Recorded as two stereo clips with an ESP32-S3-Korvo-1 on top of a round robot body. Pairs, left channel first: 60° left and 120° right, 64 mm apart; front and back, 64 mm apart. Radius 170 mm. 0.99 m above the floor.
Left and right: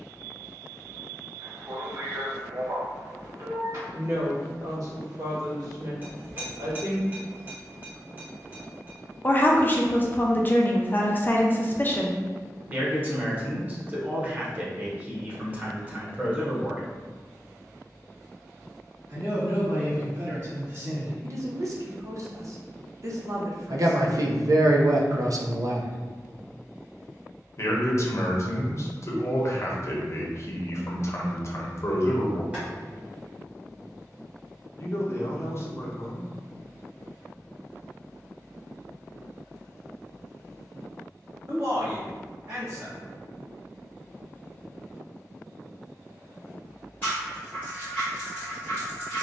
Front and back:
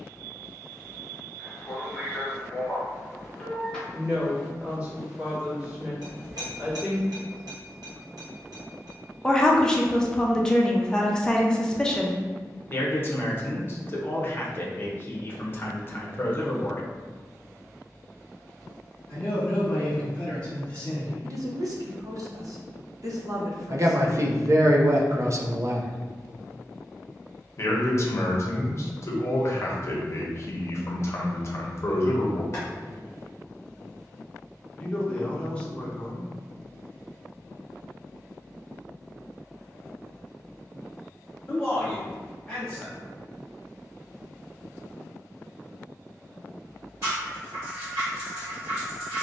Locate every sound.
1.4 s a man speaking: 80° right, 1.1 m
3.9 s a woman speaking: 110° right, 1.6 m
6.0 s a clink: straight behind, 0.8 m
9.2 s a woman speaking: 65° left, 0.6 m
12.7 s a man speaking: 55° right, 0.8 m
19.1 s a man speaking: 70° right, 1.9 m
21.2 s a woman speaking: 155° right, 0.8 m
23.7 s a man speaking: 145° right, 0.6 m
27.6 s a man speaking: 30° left, 0.8 m
32.5 s boiling: 50° right, 0.7 m
34.8 s a man speaking: 60° left, 0.8 m
41.5 s a man speaking: 75° right, 1.0 m
47.0 s a rattle: 120° left, 0.9 m